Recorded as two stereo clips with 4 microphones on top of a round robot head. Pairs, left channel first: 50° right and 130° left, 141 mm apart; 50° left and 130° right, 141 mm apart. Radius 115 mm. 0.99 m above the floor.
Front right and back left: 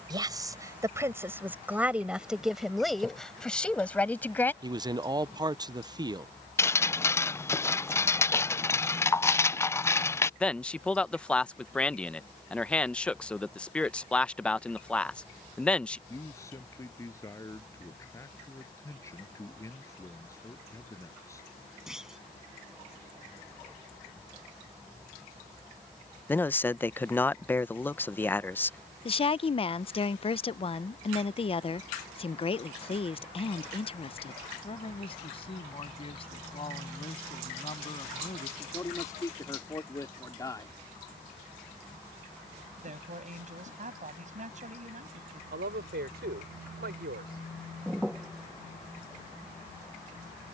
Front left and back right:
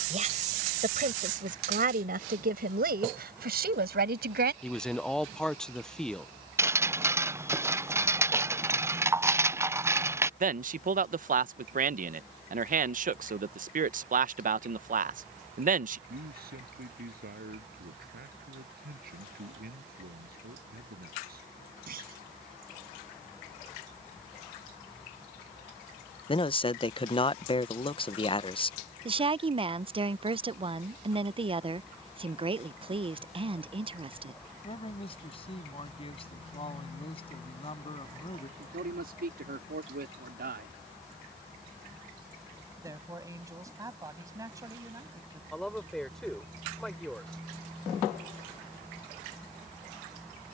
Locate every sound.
0.1 s a woman speaking: 170° right; by 4.5 s 130° right
4.6 s a man speaking: 130° left
6.6 s dripping: 90° right
10.4 s a man speaking: 135° right
16.1 s a man speaking: 125° right
21.9 s a clunk: 145° right
26.3 s a man speaking: 20° left
29.1 s a woman speaking: 90° right
34.6 s a man speaking: straight ahead
38.6 s a man speaking: 120° right
42.8 s a man speaking: 165° left
45.5 s a man speaking: 140° left